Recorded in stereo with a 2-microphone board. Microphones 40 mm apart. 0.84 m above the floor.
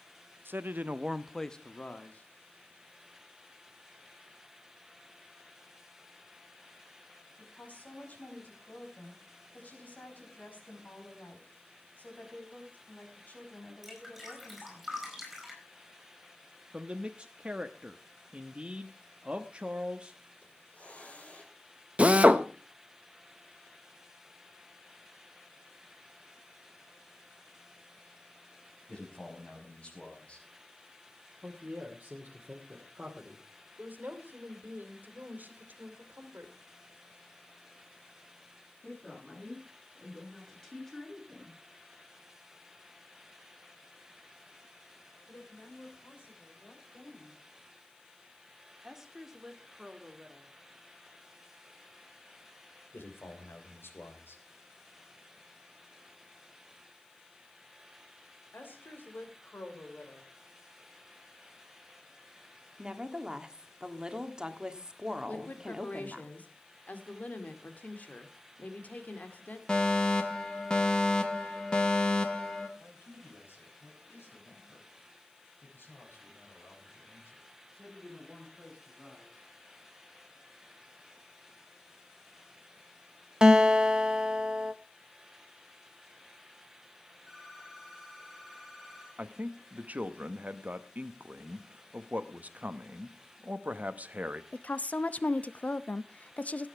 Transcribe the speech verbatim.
Set it in a warm place to rise. It cost so much money to clothe them that she decided to dress them all alike, so that they looked like the children of a regular orphan house. From the mixed character, indeed, of Charles it had fallen out in this wise. Poitiers seems to think that property. There was no human being to whom she could turn for comfort. They've got money and don't have to teach her anything. But if none were possible, what then? Esther's lip curled a little. It had fallen out in this wise. Esther's lip curled a little. Nevertheless, the little Douglas squirrel Liquid can open them. As the liniment or tincture may be taken accidentally. I think the children had got inkling of what was coming, or perhaps Harry. It cost so much money to clothe them that she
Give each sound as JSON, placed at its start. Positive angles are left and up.
{"t": 0.5, "sound": "a man speaking", "side_deg": -70, "distance_m": 1.1}
{"t": 7.4, "sound": "a woman speaking", "side_deg": 45, "distance_m": 5.5}
{"t": 13.8, "sound": "dripping", "side_deg": 0, "distance_m": 9.0}
{"t": 16.7, "sound": "a man speaking", "side_deg": -25, "distance_m": 0.9}
{"t": 20.4, "sound": "a hiss", "side_deg": 35, "distance_m": 3.0}
{"t": 22.0, "sound": "a drill", "side_deg": -35, "distance_m": 1.2}
{"t": 28.9, "sound": "a man speaking", "side_deg": 30, "distance_m": 5.0}
{"t": 31.4, "sound": "a man speaking", "side_deg": -30, "distance_m": 3.0}
{"t": 33.8, "sound": "a woman speaking", "side_deg": -50, "distance_m": 3.0}
{"t": 38.8, "sound": "a woman speaking", "side_deg": 10, "distance_m": 9.5}
{"t": 45.3, "sound": "a woman speaking", "side_deg": 80, "distance_m": 4.5}
{"t": 48.8, "sound": "a woman speaking", "side_deg": -10, "distance_m": 2.5}
{"t": 52.9, "sound": "a man speaking", "side_deg": 80, "distance_m": 3.0}
{"t": 58.5, "sound": "a woman speaking", "side_deg": 60, "distance_m": 4.0}
{"t": 62.8, "sound": "a woman speaking", "side_deg": -20, "distance_m": 1.8}
{"t": 65.3, "sound": "a woman speaking", "side_deg": 45, "distance_m": 2.0}
{"t": 69.7, "sound": "a fire alarm", "side_deg": 20, "distance_m": 2.0}
{"t": 72.8, "sound": "a man speaking", "side_deg": 80, "distance_m": 5.5}
{"t": 77.7, "sound": "a man speaking", "side_deg": 25, "distance_m": 9.5}
{"t": 83.4, "sound": "a guitar", "side_deg": -25, "distance_m": 0.8}
{"t": 87.3, "sound": "a phone ringing", "side_deg": -5, "distance_m": 7.5}
{"t": 89.2, "sound": "a man speaking", "side_deg": -45, "distance_m": 1.1}
{"t": 94.5, "sound": "a woman speaking", "side_deg": 40, "distance_m": 0.8}